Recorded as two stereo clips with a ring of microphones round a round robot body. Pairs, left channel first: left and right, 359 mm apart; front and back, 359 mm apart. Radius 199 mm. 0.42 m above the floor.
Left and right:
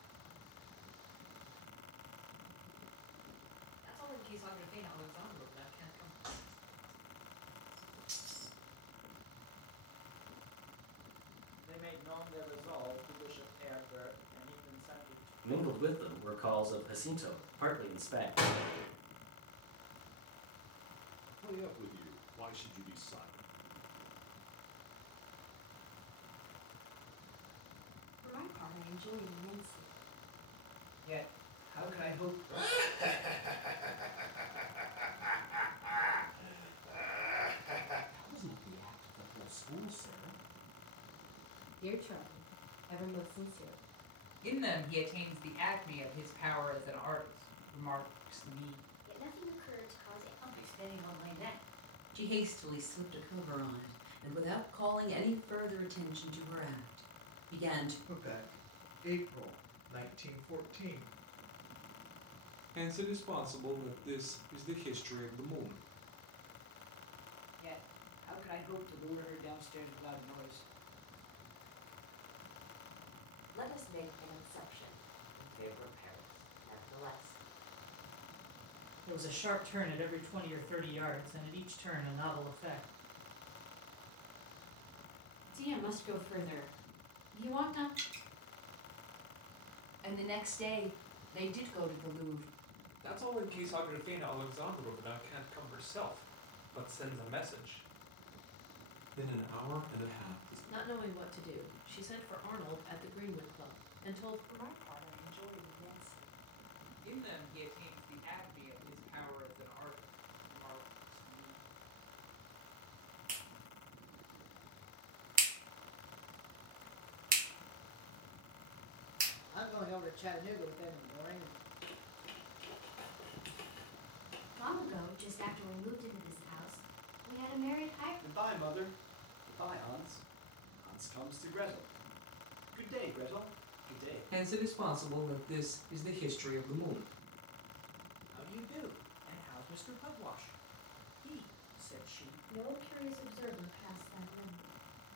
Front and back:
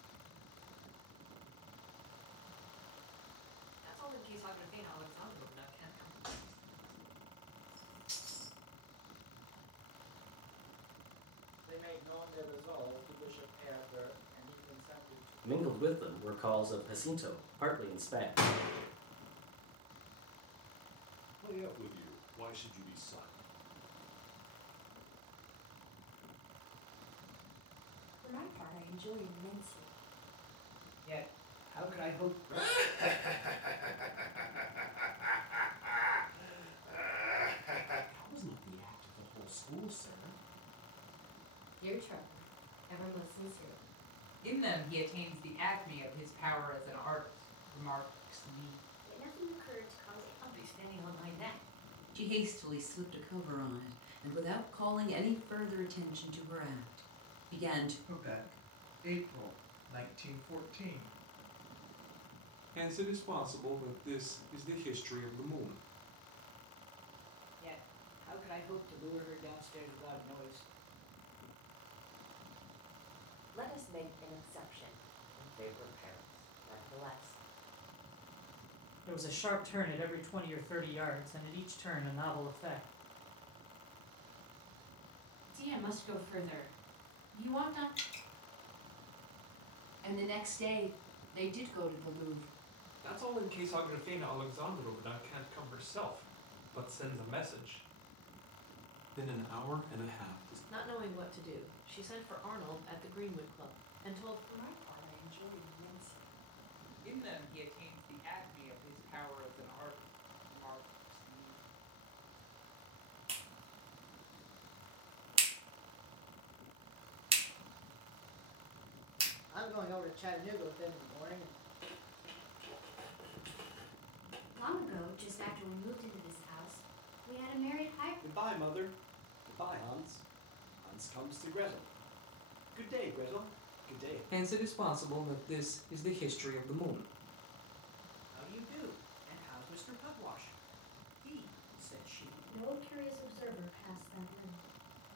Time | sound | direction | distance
3.8 | a man speaking | 165° right | 1.5 m
6.2 | keys jangling | 85° right | 1.5 m
11.6 | a man speaking | straight behind | 1.1 m
15.4 | a man speaking | 110° right | 1.1 m
18.4 | a gunshot | 20° left | 1.1 m
21.4 | a man speaking | 35° left | 0.8 m
28.2 | a woman speaking | 55° right | 1.9 m
31.1 | a man speaking | 85° left | 1.7 m
32.5 | laughter | 20° right | 1.8 m
38.1 | a woman speaking | 85° right | 1.8 m
41.8 | a woman speaking | 5° right | 1.2 m
44.4 | a woman speaking | 80° left | 1.6 m
49.1 | a woman speaking | 85° left | 1.5 m
50.4 | a man speaking | 85° right | 1.9 m
52.1 | a woman speaking | 140° right | 1.2 m
58.1 | a woman speaking | 130° right | 1.4 m
62.8 | a man speaking | 140° right | 0.9 m
67.6 | a man speaking | 100° left | 1.1 m
73.5 | a woman speaking | 100° left | 1.5 m
79.1 | a man speaking | 65° right | 0.9 m
85.5 | a woman speaking | 160° left | 1.8 m
88.0 | dripping | 75° right | 0.9 m
90.0 | a woman speaking | 175° right | 1.4 m
93.0 | a man speaking | 140° right | 1.4 m
99.2 | a man speaking | 90° right | 1.9 m
100.7 | a woman speaking | 80° left | 0.8 m
104.5 | a woman speaking | 35° right | 1.9 m
107.0 | a woman speaking | 95° right | 1.2 m
113.3 | a clap | 125° right | 0.5 m
119.5 | a man speaking | 85° left | 0.7 m
121.6 | a squeak | 105° left | 0.6 m
124.6 | a woman speaking | 30° right | 1.5 m
128.2 | a man speaking | 115° right | 1.0 m
134.3 | a man speaking | 65° right | 1.0 m
138.3 | a man speaking | 150° left | 1.0 m
142.5 | a woman speaking | 45° left | 1.3 m